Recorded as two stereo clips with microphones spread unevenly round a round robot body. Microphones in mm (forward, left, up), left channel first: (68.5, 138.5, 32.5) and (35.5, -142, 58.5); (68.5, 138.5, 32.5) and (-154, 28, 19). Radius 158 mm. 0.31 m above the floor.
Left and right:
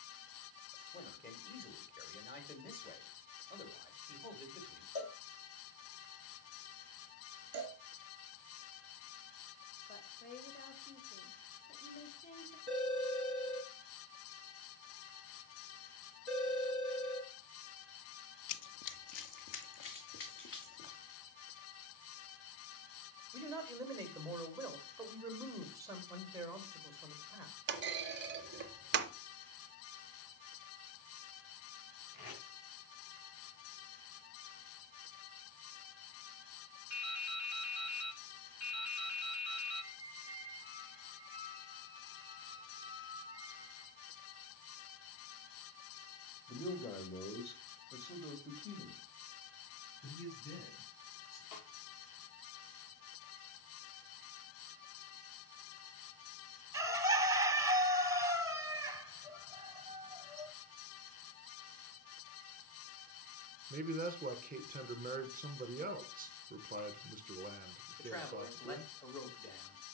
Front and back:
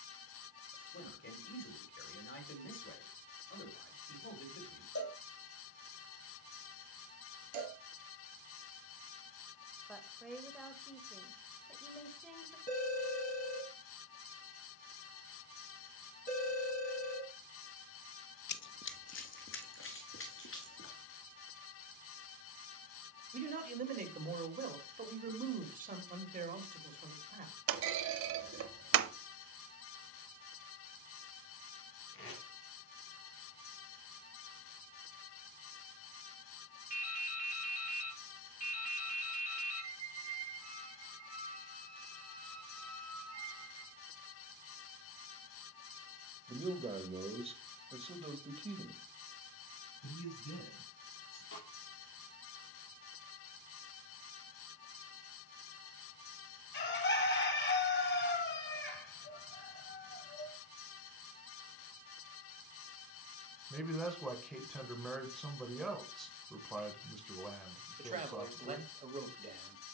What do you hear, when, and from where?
0.7 s a man speaking: 45° left, 1.9 m
5.0 s a cowbell: 65° left, 5.5 m
7.5 s a cowbell: 140° right, 2 m
9.9 s a woman speaking: 120° left, 1.1 m
12.7 s a phone ringing: 90° left, 1.8 m
18.5 s running footsteps: 70° left, 0.5 m; by 21.0 s 65° left, 3 m
23.3 s a man speaking: 175° right, 1.6 m
27.7 s a clunk: 145° right, 0.6 m
32.1 s tape being pulled: 55° left, 3.5 m
36.9 s dripping: 80° left, 1.5 m
39.8 s a squeak: 175° right, 3 m
46.5 s a man speaking: 150° left, 1.3 m
50.0 s a man speaking: 35° left, 4.5 m
51.5 s a snare drum: 60° left, 5.5 m
56.7 s a bird: 15° right, 0.8 m
63.7 s a man speaking: 70° right, 1.1 m
68.0 s a man speaking: 160° left, 1.6 m